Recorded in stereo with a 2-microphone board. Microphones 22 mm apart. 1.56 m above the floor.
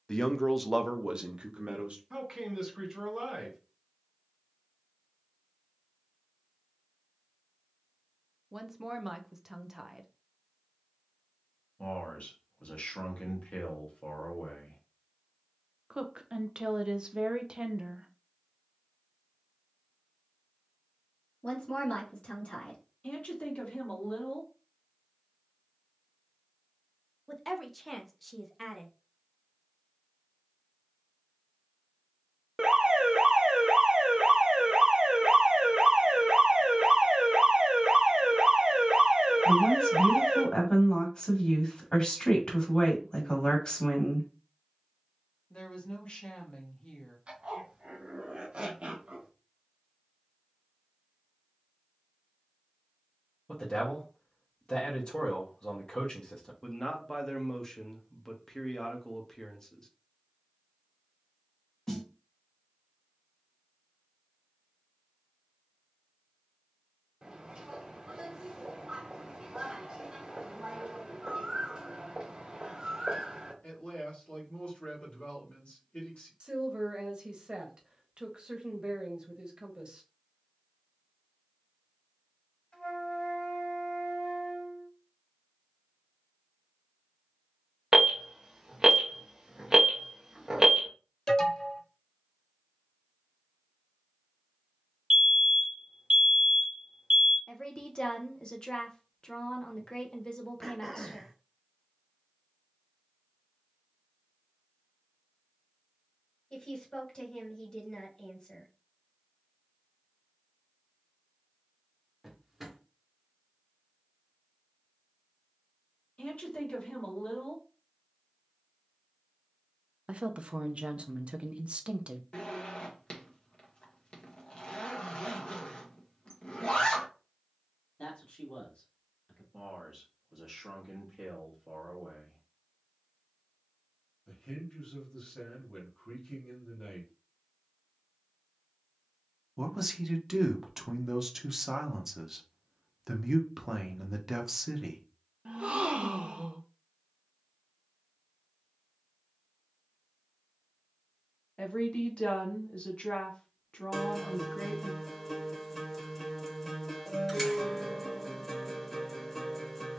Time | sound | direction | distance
0.1 | a man speaking | 40° left (ahead or behind) | 0.7 m
2.1 | a man speaking | 25° right (ahead or behind) | 2.0 m
8.5 | a woman speaking | 15° right (ahead or behind) | 0.5 m
11.8 | a man speaking | 80° left | 1.2 m
15.9 | a woman speaking | 45° right (ahead or behind) | 0.6 m
21.4 | a woman speaking | 70° left (ahead or behind) | 2.0 m
23.0 | a woman speaking | 85° left | 1.4 m
27.3 | a woman speaking | 5° left (ahead or behind) | 0.7 m
32.6 | an alarm | 40° right (ahead or behind) | 0.6 m
39.5 | a woman speaking | 40° left (ahead or behind) | 1.8 m
45.5 | a woman speaking | 50° left (ahead or behind) | 1.3 m
47.3 | a zipper | 60° right (ahead or behind) | 1.3 m
53.5 | a man speaking | 50° left (ahead or behind) | 1.2 m
56.6 | a man speaking | 20° left (ahead or behind) | 1.0 m
61.9 | a snare drum | 20° left (ahead or behind) | 1.4 m
67.2 | a bird | 45° right (ahead or behind) | 1.7 m
73.6 | a man speaking | 60° left (ahead or behind) | 1.8 m
76.4 | a woman speaking | 40° right (ahead or behind) | 1.1 m
82.7 | a flute | 65° left (ahead or behind) | 2 m
87.9 | an alarm | 25° right (ahead or behind) | 1.1 m
91.3 | an alarm | 40° left (ahead or behind) | 0.7 m
95.1 | a fire alarm | 45° right (ahead or behind) | 1.1 m
97.5 | a woman speaking | 40° left (ahead or behind) | 0.7 m
100.6 | throat clearing | centre (ahead or behind) | 0.8 m
106.5 | a woman speaking | 45° left (ahead or behind) | 1.8 m
112.2 | a drawer | 5° right (ahead or behind) | 1.3 m
116.2 | a woman speaking | 70° left (ahead or behind) | 1.9 m
120.1 | a woman speaking | 60° right (ahead or behind) | 0.6 m
122.3 | a zipper | 60° left (ahead or behind) | 1.0 m
128.0 | a man speaking | 75° left (ahead or behind) | 1.9 m
129.5 | a man speaking | 15° right (ahead or behind) | 1.3 m
134.3 | a man speaking | 35° left (ahead or behind) | 1.6 m
139.6 | a man speaking | 15° right (ahead or behind) | 0.8 m
145.4 | a gasp | 65° right (ahead or behind) | 0.6 m
151.6 | a woman speaking | 60° left (ahead or behind) | 1.0 m
153.9 | a guitar | 10° left (ahead or behind) | 1.1 m